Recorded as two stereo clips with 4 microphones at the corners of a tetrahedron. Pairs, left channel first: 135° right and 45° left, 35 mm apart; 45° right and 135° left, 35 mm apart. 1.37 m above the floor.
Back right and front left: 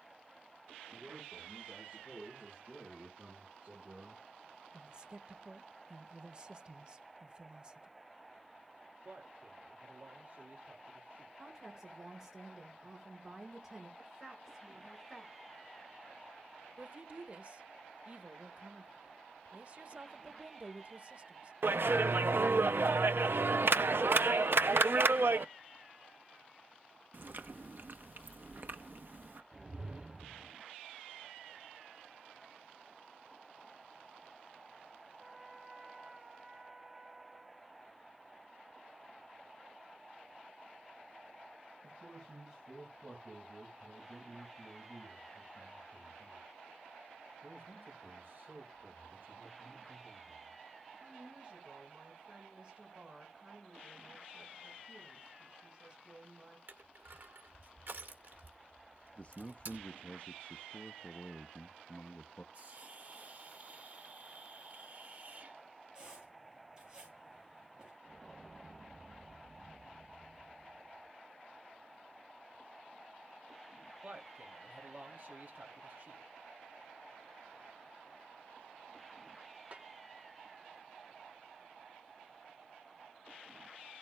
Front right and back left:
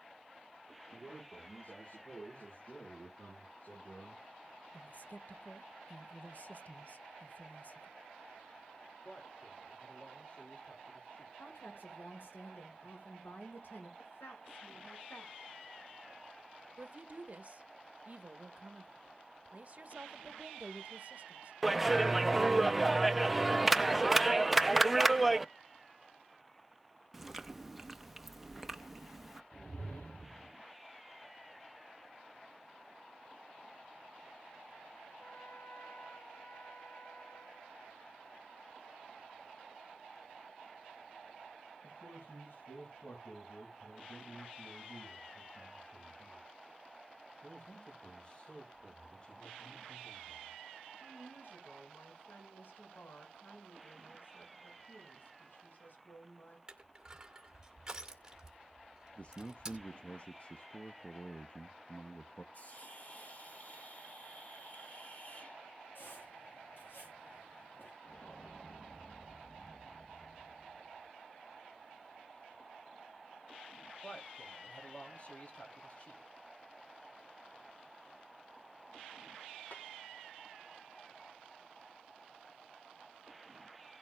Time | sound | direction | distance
0.9 | a man speaking | straight ahead | 9 m
4.7 | a man speaking | 20° right | 0.8 m
9.0 | a man speaking | straight ahead | 2.5 m
11.4 | a woman speaking | 35° right | 5 m
14.0 | a woman speaking | 40° right | 7 m
16.8 | a woman speaking | 90° left | 1.2 m
21.6 | a clap | 50° left | 0.5 m
27.1 | chewing | 55° left | 0.8 m
29.5 | a whoosh | 15° right | 3 m
35.2 | a trumpet | 30° right | 1.2 m
41.8 | a man speaking | 30° right | 6 m
47.4 | a man speaking | 15° left | 5 m
51.0 | a woman speaking | 20° right | 5.5 m
56.7 | crushing | 70° left | 2 m
59.2 | a man speaking | 90° right | 0.6 m
62.5 | a hiss | straight ahead | 2 m
66.0 | a squeak | 30° right | 9 m
68.0 | an explosion | 45° right | 2.0 m
74.0 | a man speaking | straight ahead | 3 m
79.7 | a snare drum | 10° right | 1.5 m